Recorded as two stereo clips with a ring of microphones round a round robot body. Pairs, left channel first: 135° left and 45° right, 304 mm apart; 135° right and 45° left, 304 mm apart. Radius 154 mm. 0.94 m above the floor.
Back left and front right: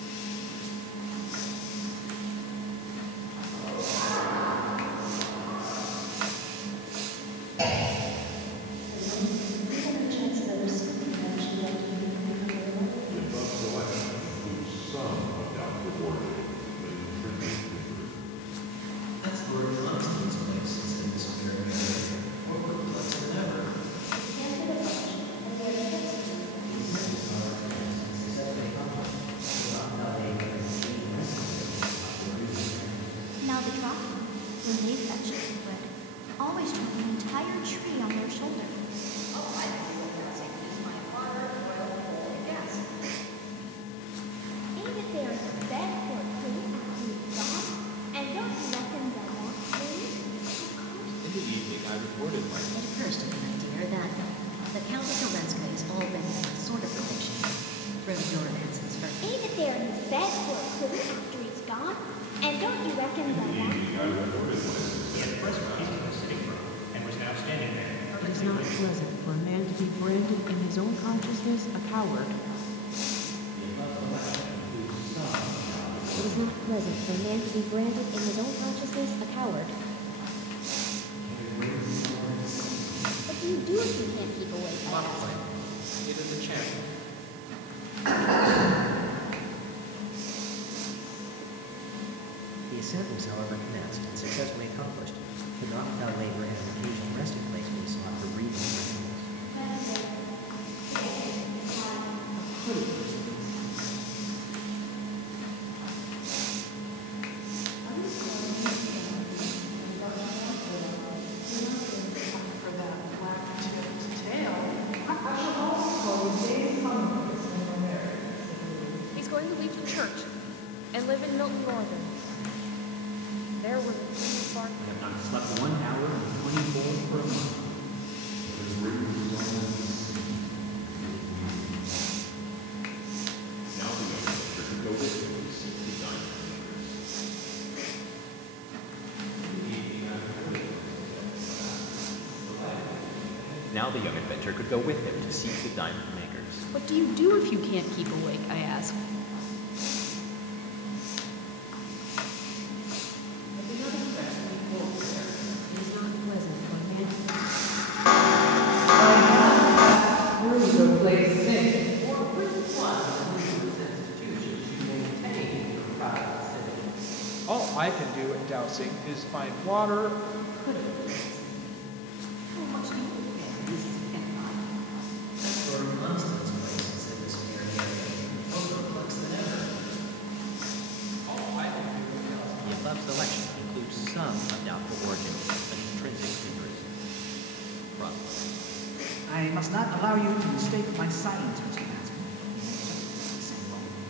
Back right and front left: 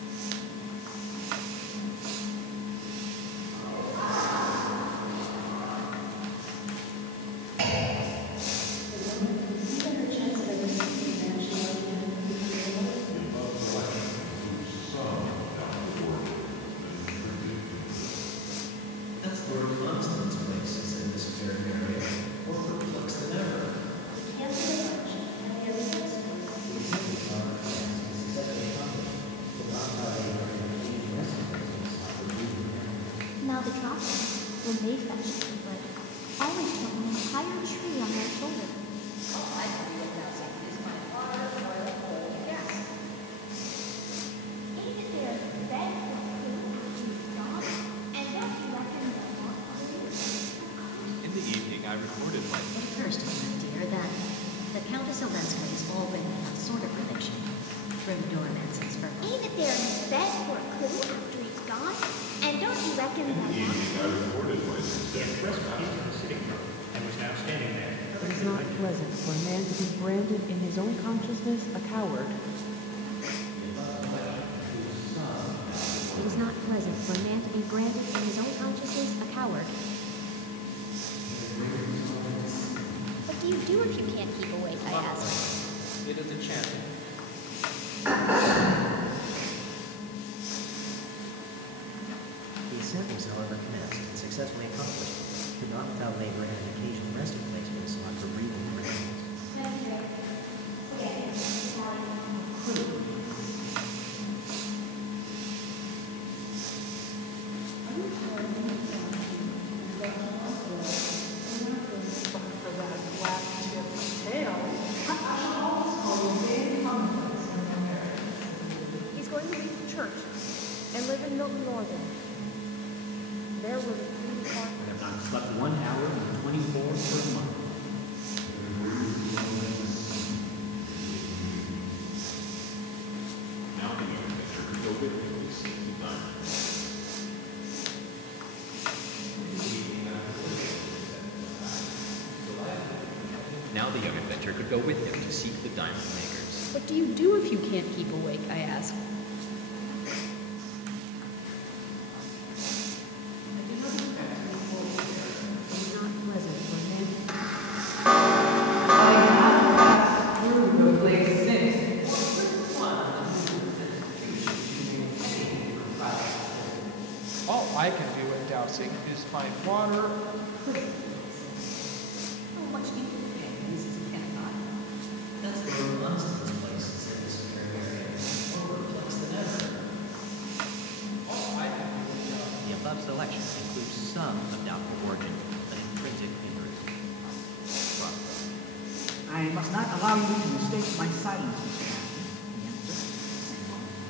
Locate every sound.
3.5 s laughter: 25° left, 2 m; by 5.8 s 15° right, 3.5 m
7.6 s a clunk: 35° left, 3.5 m
8.9 s a woman speaking: 50° right, 3.5 m
13.1 s a man speaking: 135° right, 2 m
19.2 s a man speaking: 165° left, 4.5 m
24.1 s a woman speaking: 155° right, 4 m
26.7 s a man speaking: 165° left, 3 m
33.4 s a woman speaking: 55° right, 1.1 m
39.3 s a woman speaking: 80° right, 2.5 m
44.8 s a woman speaking: 40° left, 0.9 m
51.2 s a man speaking: 30° left, 0.7 m
52.7 s a woman speaking: 90° right, 1.0 m
59.2 s a woman speaking: 165° right, 0.8 m
63.3 s a man speaking: 45° right, 3.5 m
65.1 s a man speaking: 110° left, 2.5 m
68.2 s a woman speaking: 145° left, 0.7 m
73.5 s a man speaking: 10° left, 1.8 m
76.2 s a woman speaking: 20° left, 0.5 m
81.2 s a man speaking: 80° right, 4.5 m
83.3 s a woman speaking: 55° left, 0.5 m
84.7 s a man speaking: 80° right, 1.4 m
88.0 s throat clearing: 40° right, 1.9 m
92.7 s a man speaking: 5° left, 0.6 m
99.5 s a woman speaking: 175° left, 4 m
102.3 s a woman speaking: 30° left, 2 m
107.8 s a woman speaking: 120° left, 1.8 m
112.3 s a woman speaking: 140° left, 1.8 m
115.2 s a woman speaking: 125° right, 3.5 m
119.2 s a woman speaking: 140° left, 0.6 m
124.8 s a man speaking: 90° right, 0.8 m
128.4 s a man speaking: 25° left, 4.5 m
133.7 s a man speaking: 160° right, 1.3 m
139.4 s a man speaking: 55° right, 3.5 m
143.7 s a man speaking: 60° left, 0.7 m
146.7 s a woman speaking: 165° left, 0.5 m
153.6 s a woman speaking: 125° right, 2.0 m
155.7 s a woman speaking: 175° left, 1.2 m
157.3 s a chime: 130° left, 0.5 m
159.0 s a woman speaking: 30° left, 2.5 m
162.0 s a woman speaking: 10° left, 3 m
167.5 s a woman speaking: 45° left, 0.6 m
170.4 s a woman speaking: 105° left, 1.2 m
172.6 s a man speaking: 25° left, 2.0 m
175.4 s a man speaking: 20° right, 4.5 m
181.3 s a woman speaking: 80° right, 2 m
182.6 s a man speaking: 5° left, 0.7 m
189.3 s a man speaking: 40° right, 1.2 m